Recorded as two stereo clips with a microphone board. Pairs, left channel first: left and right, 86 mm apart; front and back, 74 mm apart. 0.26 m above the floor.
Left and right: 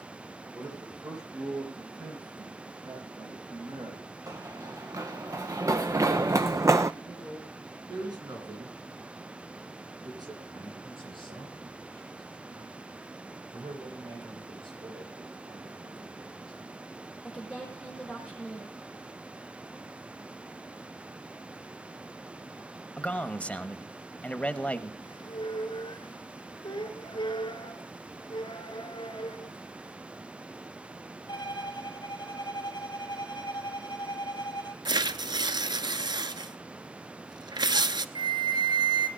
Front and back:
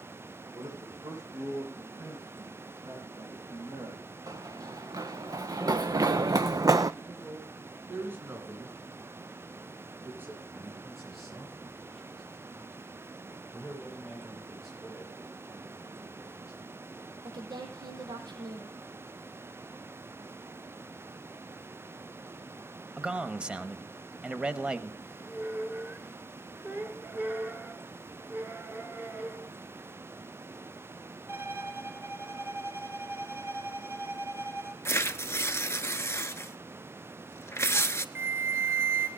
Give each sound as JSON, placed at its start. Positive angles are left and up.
{"t": 0.5, "sound": "a man speaking", "azimuth_deg": -130, "distance_m": 9.5}
{"t": 4.3, "sound": "running footsteps", "azimuth_deg": -140, "distance_m": 2.0}
{"t": 7.0, "sound": "a man speaking", "azimuth_deg": -120, "distance_m": 4.0}
{"t": 10.4, "sound": "a man speaking", "azimuth_deg": -90, "distance_m": 9.5}
{"t": 17.2, "sound": "a woman speaking", "azimuth_deg": -170, "distance_m": 7.0}
{"t": 23.0, "sound": "a man speaking", "azimuth_deg": 135, "distance_m": 0.9}
{"t": 25.0, "sound": "a squeak", "azimuth_deg": 115, "distance_m": 2.5}
{"t": 31.3, "sound": "a violin", "azimuth_deg": 125, "distance_m": 2.5}
{"t": 34.9, "sound": "tearing paper", "azimuth_deg": -55, "distance_m": 0.7}
{"t": 38.1, "sound": "a flute", "azimuth_deg": -120, "distance_m": 3.5}